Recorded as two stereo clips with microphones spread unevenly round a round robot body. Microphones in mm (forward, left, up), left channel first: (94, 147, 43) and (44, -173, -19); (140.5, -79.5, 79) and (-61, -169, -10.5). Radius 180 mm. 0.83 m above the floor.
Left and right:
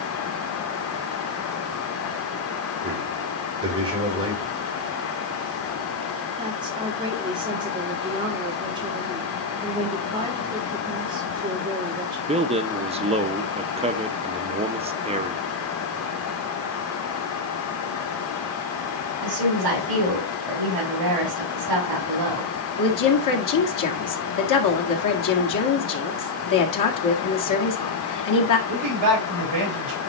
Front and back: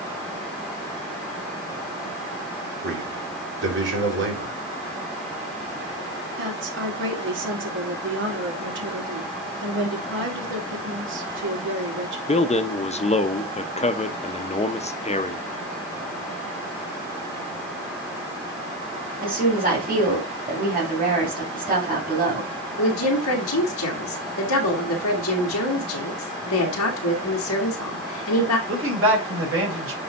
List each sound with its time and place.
2.8 s a man speaking: 170° right, 2.5 m
6.4 s a woman speaking: 175° right, 2 m
12.3 s a man speaking: 55° right, 0.9 m
19.2 s a woman speaking: 115° right, 4 m
22.8 s a woman speaking: 55° left, 2 m
28.7 s a man speaking: 140° right, 4.5 m